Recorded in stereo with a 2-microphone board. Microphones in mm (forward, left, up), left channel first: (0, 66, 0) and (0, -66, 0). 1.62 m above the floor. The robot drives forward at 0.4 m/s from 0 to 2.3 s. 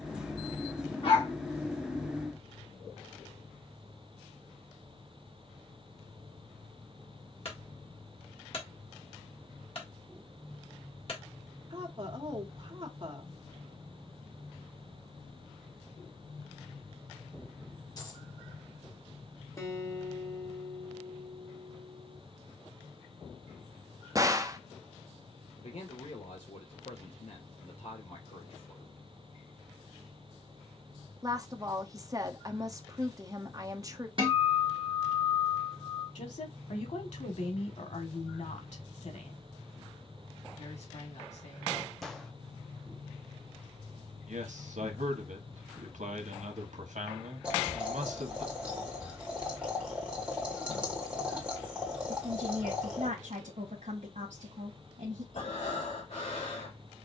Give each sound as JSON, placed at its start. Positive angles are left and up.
{"t": 1.0, "sound": "a dog barking", "side_deg": 45, "distance_m": 1.7}
{"t": 7.5, "sound": "a clunk", "side_deg": 50, "distance_m": 2.0}
{"t": 11.7, "sound": "a woman speaking", "side_deg": -40, "distance_m": 1.7}
{"t": 18.0, "sound": "a dropped coin", "side_deg": 30, "distance_m": 1.8}
{"t": 19.6, "sound": "a guitar", "side_deg": 25, "distance_m": 1.6}
{"t": 24.1, "sound": "a gunshot", "side_deg": -25, "distance_m": 0.6}
{"t": 25.6, "sound": "a man speaking", "side_deg": 65, "distance_m": 2.5}
{"t": 31.2, "sound": "a woman speaking", "side_deg": -30, "distance_m": 0.9}
{"t": 34.2, "sound": "a guitar", "side_deg": -45, "distance_m": 1.4}
{"t": 36.1, "sound": "a woman speaking", "side_deg": 70, "distance_m": 1.6}
{"t": 40.6, "sound": "a man speaking", "side_deg": 65, "distance_m": 3.0}
{"t": 42.0, "sound": "a gunshot", "side_deg": 0, "distance_m": 0.9}
{"t": 44.3, "sound": "a man speaking", "side_deg": -80, "distance_m": 1.3}
{"t": 47.4, "sound": "boiling", "side_deg": -10, "distance_m": 1.8}
{"t": 52.1, "sound": "a woman speaking", "side_deg": -70, "distance_m": 1.2}
{"t": 55.3, "sound": "breathing", "side_deg": 70, "distance_m": 2.5}